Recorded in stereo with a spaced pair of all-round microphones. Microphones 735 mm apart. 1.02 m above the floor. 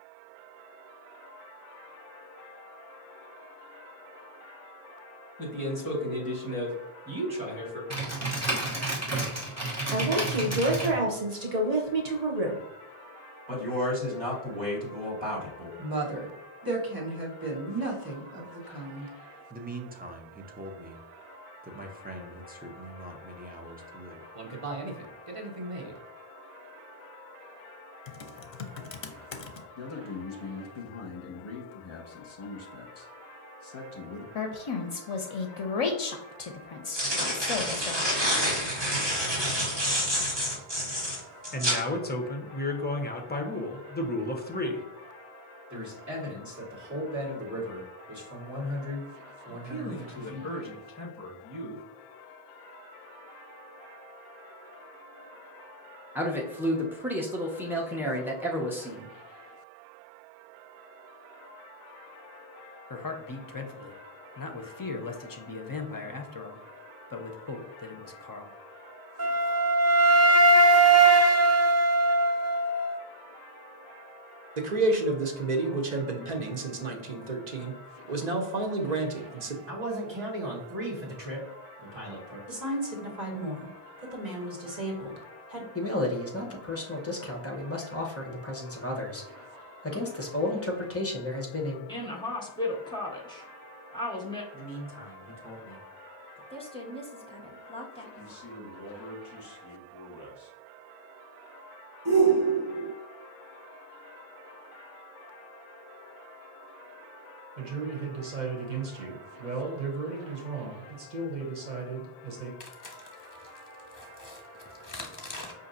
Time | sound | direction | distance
5.4 | a man speaking | 30° left (ahead or behind) | 1.4 m
7.9 | typing on a keyboard | 20° right (ahead or behind) | 1.0 m
9.9 | a woman speaking | 60° right (ahead or behind) | 0.9 m
13.5 | a man speaking | 50° right (ahead or behind) | 1.7 m
15.8 | a woman speaking | 30° right (ahead or behind) | 1.1 m
19.5 | a man speaking | 15° right (ahead or behind) | 0.5 m
24.4 | a man speaking | 45° right (ahead or behind) | 0.9 m
28.1 | typing on a keyboard | 55° left (ahead or behind) | 0.6 m
29.8 | a man speaking | 40° left (ahead or behind) | 1.0 m
34.4 | a woman speaking | 50° left (ahead or behind) | 0.5 m
37.0 | tearing paper | 35° right (ahead or behind) | 1.9 m
41.5 | a man speaking | 15° left (ahead or behind) | 0.6 m
45.7 | a man speaking | 25° right (ahead or behind) | 1.6 m
49.5 | a man speaking | 20° left (ahead or behind) | 1.3 m
56.1 | a man speaking | 5° right (ahead or behind) | 0.6 m
62.9 | a man speaking | 30° left (ahead or behind) | 0.5 m
69.2 | a flute | 25° right (ahead or behind) | 0.5 m
74.6 | a man speaking | 70° right (ahead or behind) | 0.8 m
79.7 | a man speaking | 35° right (ahead or behind) | 1.1 m
82.5 | a woman speaking | 65° right (ahead or behind) | 1.2 m
85.8 | a man speaking | 20° left (ahead or behind) | 0.8 m
91.9 | a woman speaking | 5° left (ahead or behind) | 0.5 m
94.5 | a man speaking | 35° left (ahead or behind) | 1.4 m
96.5 | a woman speaking | 10° left (ahead or behind) | 0.6 m
98.2 | a man speaking | 30° left (ahead or behind) | 1.6 m
102.0 | a shout | 35° right (ahead or behind) | 0.7 m
107.6 | a man speaking | 75° right (ahead or behind) | 0.9 m
112.6 | tearing paper | 30° left (ahead or behind) | 0.7 m